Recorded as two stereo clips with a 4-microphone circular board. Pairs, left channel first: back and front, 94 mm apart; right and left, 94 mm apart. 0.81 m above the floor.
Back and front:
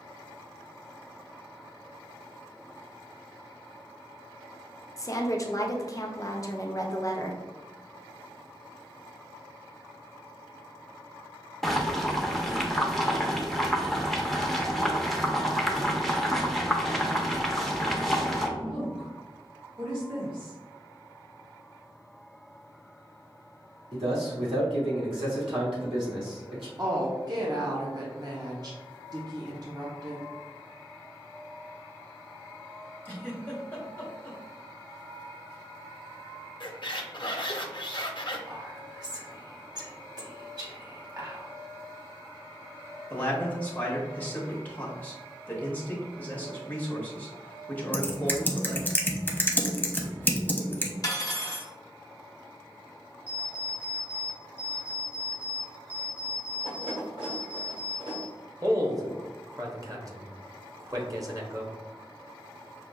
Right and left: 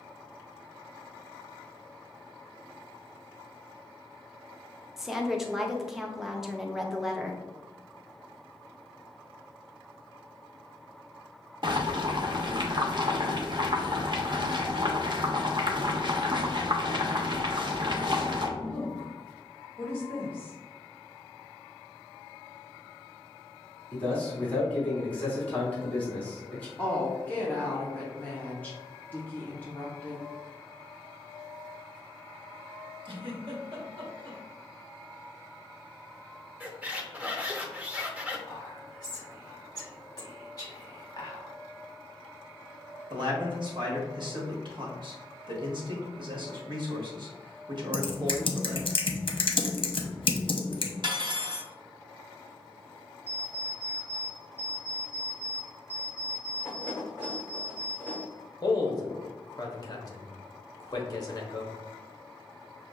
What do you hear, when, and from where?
5.0 s a woman speaking: 175° left, 0.6 m
11.6 s boiling: 90° left, 0.6 m
18.6 s a woman speaking: 20° right, 1.9 m
23.9 s a man speaking: 20° right, 1.9 m
26.8 s a woman speaking: 25° right, 0.7 m
33.0 s a giggle: 110° left, 1.1 m
36.6 s a squeak: 160° left, 0.6 m
38.5 s whispering: 45° right, 1.5 m
43.1 s a man speaking: 110° left, 1.2 m
47.9 s typing on a keyboard: 110° right, 0.6 m
51.0 s cutlery clinking: 125° left, 0.8 m
53.3 s an alarm clock: 20° right, 1.6 m
58.6 s a man speaking: 45° right, 0.9 m